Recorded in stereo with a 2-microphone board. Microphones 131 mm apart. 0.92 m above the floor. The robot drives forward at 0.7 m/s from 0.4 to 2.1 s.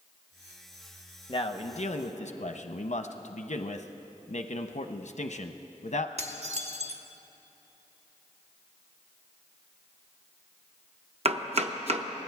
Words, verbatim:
Now, in dealing with this question, we must, to begin with, make an important distinction. Without...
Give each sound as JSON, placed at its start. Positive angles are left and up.
{"t": 1.3, "sound": "a man speaking", "side_deg": 40, "distance_m": 0.8}
{"t": 6.2, "sound": "dishes clattering", "side_deg": -55, "distance_m": 1.0}
{"t": 11.2, "sound": "chopping", "side_deg": -55, "distance_m": 0.8}